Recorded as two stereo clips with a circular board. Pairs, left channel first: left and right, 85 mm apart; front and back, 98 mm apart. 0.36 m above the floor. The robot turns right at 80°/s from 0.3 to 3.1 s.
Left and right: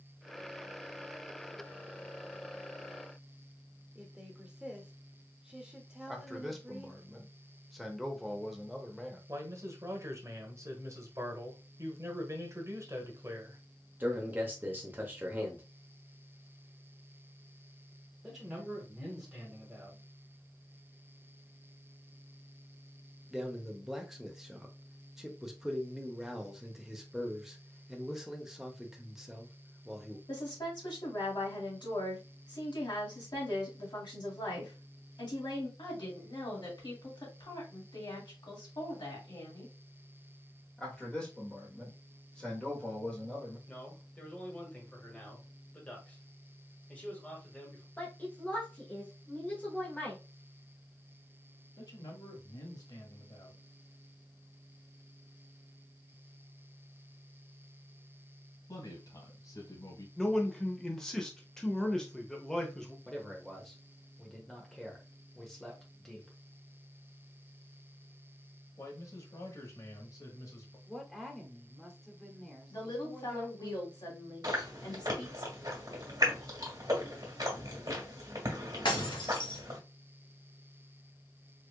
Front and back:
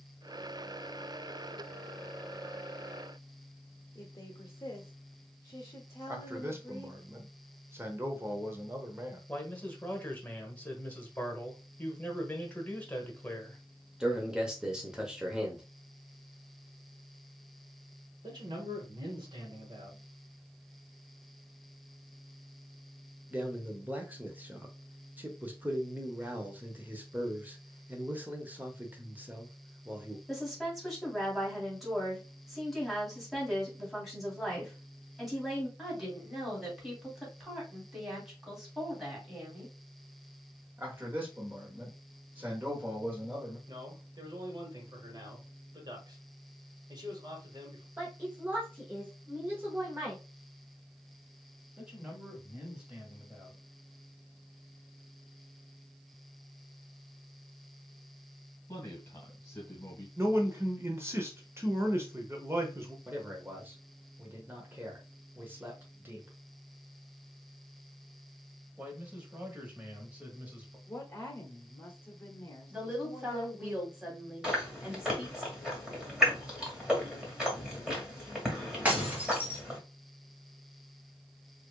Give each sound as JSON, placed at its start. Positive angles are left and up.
{"t": 4.0, "sound": "a woman speaking", "azimuth_deg": -15, "distance_m": 0.9}
{"t": 6.1, "sound": "a man speaking", "azimuth_deg": 175, "distance_m": 0.8}
{"t": 9.3, "sound": "a man speaking", "azimuth_deg": -65, "distance_m": 1.2}
{"t": 14.0, "sound": "a man speaking", "azimuth_deg": -110, "distance_m": 0.8}
{"t": 18.2, "sound": "a man speaking", "azimuth_deg": -170, "distance_m": 1.5}
{"t": 23.3, "sound": "a man speaking", "azimuth_deg": -170, "distance_m": 0.8}
{"t": 30.3, "sound": "a woman speaking", "azimuth_deg": 90, "distance_m": 2.5}
{"t": 35.8, "sound": "a woman speaking", "azimuth_deg": 95, "distance_m": 2.5}
{"t": 40.8, "sound": "a man speaking", "azimuth_deg": 150, "distance_m": 1.5}
{"t": 43.7, "sound": "a man speaking", "azimuth_deg": 160, "distance_m": 1.5}
{"t": 48.0, "sound": "a woman speaking", "azimuth_deg": 140, "distance_m": 1.2}
{"t": 51.8, "sound": "a man speaking", "azimuth_deg": 100, "distance_m": 2.0}
{"t": 58.7, "sound": "a man speaking", "azimuth_deg": 60, "distance_m": 2.0}
{"t": 60.2, "sound": "a man speaking", "azimuth_deg": 165, "distance_m": 0.9}
{"t": 63.0, "sound": "a man speaking", "azimuth_deg": 165, "distance_m": 0.9}
{"t": 68.8, "sound": "a man speaking", "azimuth_deg": 110, "distance_m": 1.6}
{"t": 70.9, "sound": "a woman speaking", "azimuth_deg": 25, "distance_m": 1.1}
{"t": 72.7, "sound": "a woman speaking", "azimuth_deg": 100, "distance_m": 2.5}
{"t": 74.4, "sound": "chewing", "azimuth_deg": -100, "distance_m": 1.9}
{"t": 78.8, "sound": "breaking glass", "azimuth_deg": 105, "distance_m": 1.5}